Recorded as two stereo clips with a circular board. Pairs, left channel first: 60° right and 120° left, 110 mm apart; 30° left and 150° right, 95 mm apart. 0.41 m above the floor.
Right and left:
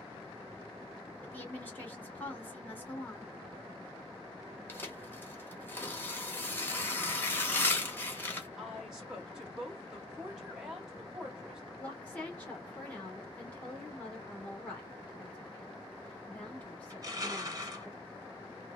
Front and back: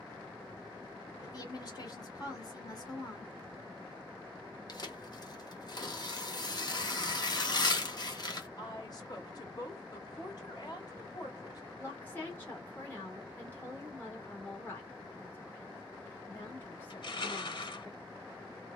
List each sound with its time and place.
1.2 s a woman speaking: 10° left, 1.7 m
4.7 s tearing paper: 5° left, 0.9 m
8.6 s a woman speaking: 40° left, 1.3 m
11.8 s a woman speaking: 5° right, 1.1 m
16.9 s crushing: 60° left, 1.1 m